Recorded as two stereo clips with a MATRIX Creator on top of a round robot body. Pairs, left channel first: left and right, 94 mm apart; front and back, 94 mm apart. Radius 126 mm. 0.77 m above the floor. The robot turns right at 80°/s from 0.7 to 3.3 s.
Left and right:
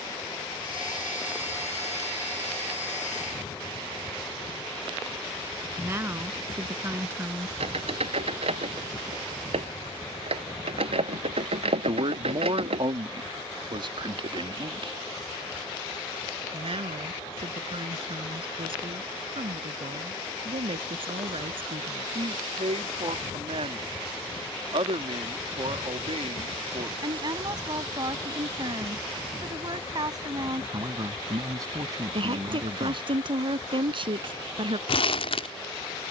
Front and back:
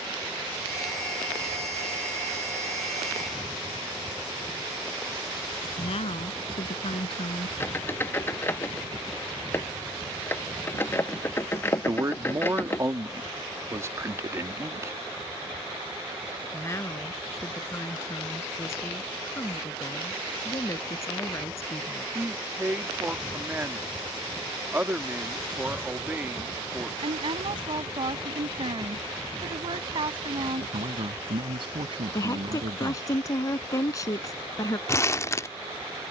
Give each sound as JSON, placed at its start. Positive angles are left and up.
{"t": 5.8, "sound": "a woman speaking", "azimuth_deg": -25}
{"t": 7.6, "sound": "a squeak", "azimuth_deg": -70}
{"t": 11.9, "sound": "a man speaking", "azimuth_deg": -120}
{"t": 16.5, "sound": "a woman speaking", "azimuth_deg": -65}
{"t": 22.1, "sound": "a man speaking", "azimuth_deg": -105}
{"t": 27.0, "sound": "a woman speaking", "azimuth_deg": -140}
{"t": 30.7, "sound": "a man speaking", "azimuth_deg": -145}
{"t": 32.1, "sound": "a woman speaking", "azimuth_deg": -60}
{"t": 34.9, "sound": "crumpling", "azimuth_deg": 60}